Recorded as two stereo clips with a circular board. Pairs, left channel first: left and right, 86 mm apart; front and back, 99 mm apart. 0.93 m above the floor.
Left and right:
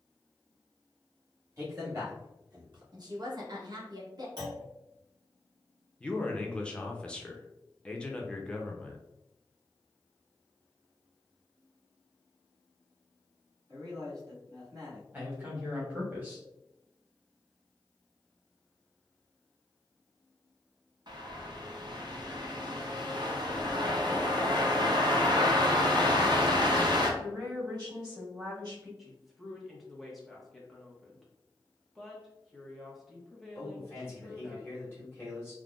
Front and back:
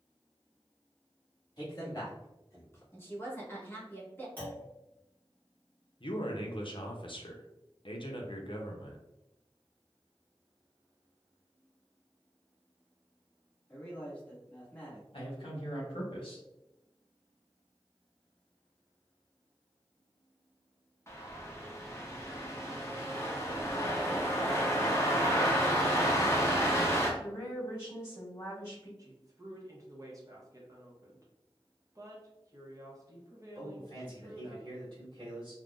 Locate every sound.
1.6 s a man speaking: 40° right, 1.9 m; by 2.8 s 60° right, 1.7 m
2.9 s a woman speaking: 65° right, 1.0 m
4.4 s a clunk: 70° right, 1.6 m
6.0 s a man speaking: 15° left, 0.6 m
13.7 s a man speaking: 70° right, 1.1 m
15.1 s a man speaking: 20° right, 1.2 m
21.1 s a bird: 60° right, 0.7 m
27.2 s a woman speaking: 50° right, 1.9 m
29.0 s a woman speaking: straight behind, 0.8 m
33.5 s a man speaking: 150° left, 1.3 m